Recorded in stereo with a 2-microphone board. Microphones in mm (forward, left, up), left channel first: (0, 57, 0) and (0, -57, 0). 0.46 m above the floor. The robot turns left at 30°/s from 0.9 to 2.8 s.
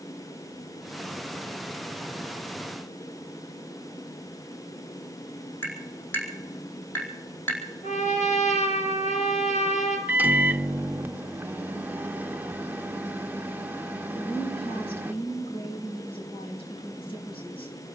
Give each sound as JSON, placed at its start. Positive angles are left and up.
{"t": 5.6, "sound": "tapping", "side_deg": 15, "distance_m": 4.5}
{"t": 7.8, "sound": "a trumpet", "side_deg": 80, "distance_m": 5.5}
{"t": 10.1, "sound": "a microwave", "side_deg": -15, "distance_m": 0.5}
{"t": 14.1, "sound": "a woman speaking", "side_deg": 55, "distance_m": 4.5}